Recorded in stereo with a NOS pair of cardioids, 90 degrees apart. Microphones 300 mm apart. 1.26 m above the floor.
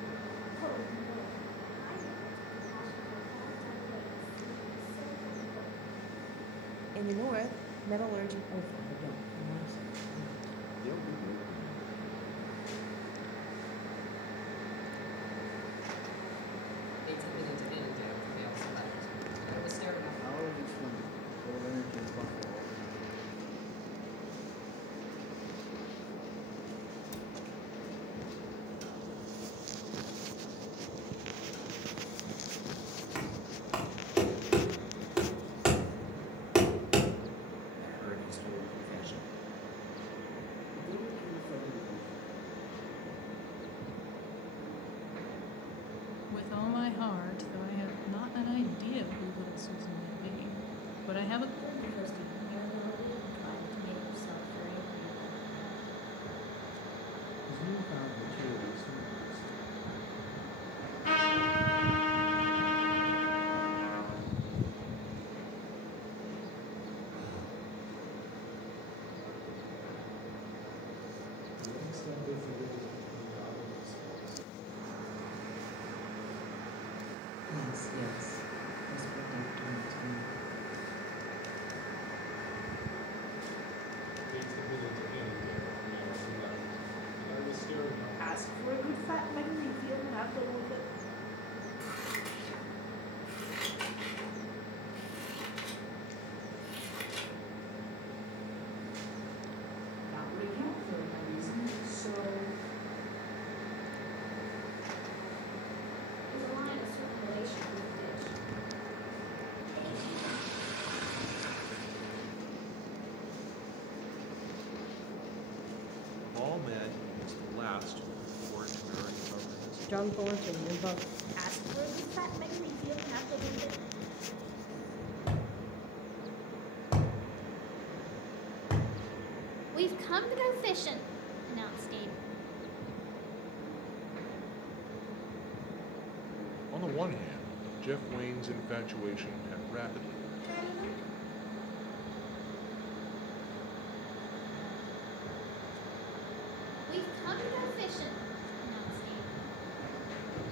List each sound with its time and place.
0.6 s a woman speaking: 30° left, 1.6 m; by 5.7 s 10° left, 6 m
7.0 s a woman speaking: 30° right, 0.5 m
8.5 s a man speaking: 20° left, 0.8 m
10.8 s a man speaking: 65° left, 0.6 m
17.1 s a man speaking: 50° left, 1.8 m
20.2 s a man speaking: 5° left, 0.7 m
27.1 s a cupboard door: 10° left, 0.9 m
33.1 s knocking: 5° right, 2.5 m
37.8 s a man speaking: 35° right, 1.3 m
40.8 s a man speaking: 5° right, 1.6 m
46.3 s a woman speaking: 50° left, 0.6 m
51.6 s a woman speaking: 50° left, 2 m
57.5 s a man speaking: 60° left, 0.6 m
61.0 s a trumpet: 25° left, 2.5 m
67.2 s breathing: 35° right, 3.5 m
71.6 s a man speaking: 15° right, 3.5 m
77.5 s a woman speaking: 30° right, 1.4 m
84.3 s a man speaking: 70° left, 3 m
88.2 s a woman speaking: 10° left, 1.9 m
91.8 s scissors: straight ahead, 3.5 m
100.1 s a woman speaking: 55° right, 2 m
106.3 s a woman speaking: 70° right, 1.8 m
109.7 s a toilet flushing: 70° right, 1.8 m
116.2 s a man speaking: 55° right, 0.7 m
119.9 s a woman speaking: 5° left, 0.7 m
121.4 s a woman speaking: 40° right, 1.2 m
123.4 s a thud: 20° left, 3 m
129.7 s a woman speaking: 65° right, 0.7 m
136.7 s a man speaking: 5° right, 0.6 m
140.4 s a child speaking: 60° left, 2 m
146.9 s a woman speaking: 55° right, 1.1 m